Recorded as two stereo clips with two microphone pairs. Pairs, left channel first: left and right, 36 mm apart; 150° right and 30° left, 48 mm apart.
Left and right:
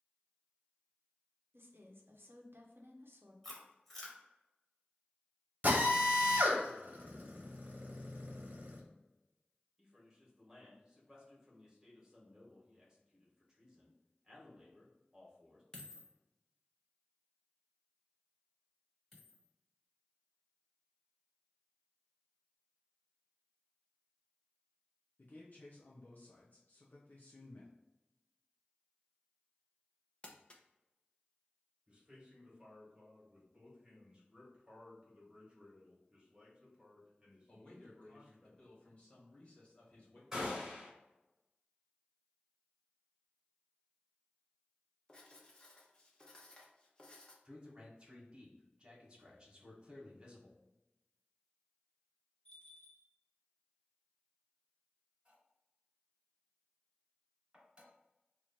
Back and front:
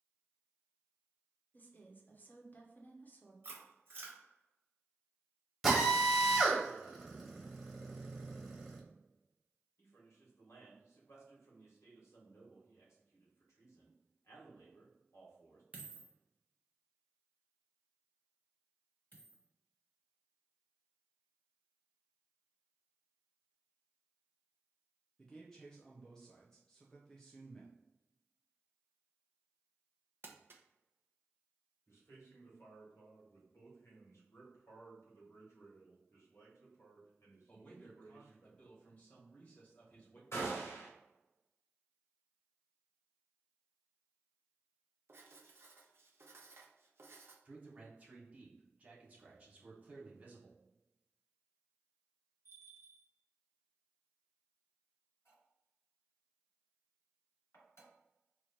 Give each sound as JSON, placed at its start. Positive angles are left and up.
{"t": 1.5, "sound": "a woman speaking", "azimuth_deg": -100, "distance_m": 0.7}
{"t": 3.4, "sound": "chewing", "azimuth_deg": 10, "distance_m": 1.2}
{"t": 5.6, "sound": "a drill", "azimuth_deg": -55, "distance_m": 1.1}
{"t": 9.8, "sound": "a man speaking", "azimuth_deg": -165, "distance_m": 1.5}
{"t": 15.7, "sound": "a dropped coin", "azimuth_deg": 35, "distance_m": 0.8}
{"t": 19.1, "sound": "a dropped coin", "azimuth_deg": 170, "distance_m": 1.7}
{"t": 25.2, "sound": "a man speaking", "azimuth_deg": 130, "distance_m": 0.6}
{"t": 30.2, "sound": "crumpling", "azimuth_deg": 35, "distance_m": 0.6}
{"t": 31.9, "sound": "a man speaking", "azimuth_deg": -155, "distance_m": 1.5}
{"t": 37.5, "sound": "a man speaking", "azimuth_deg": 145, "distance_m": 1.7}
{"t": 40.3, "sound": "a gunshot", "azimuth_deg": -165, "distance_m": 1.7}
{"t": 45.1, "sound": "writing", "azimuth_deg": 25, "distance_m": 0.8}
{"t": 47.5, "sound": "a man speaking", "azimuth_deg": -25, "distance_m": 1.2}
{"t": 52.5, "sound": "a bell", "azimuth_deg": 25, "distance_m": 1.2}
{"t": 55.2, "sound": "cutlery clinking", "azimuth_deg": -150, "distance_m": 1.8}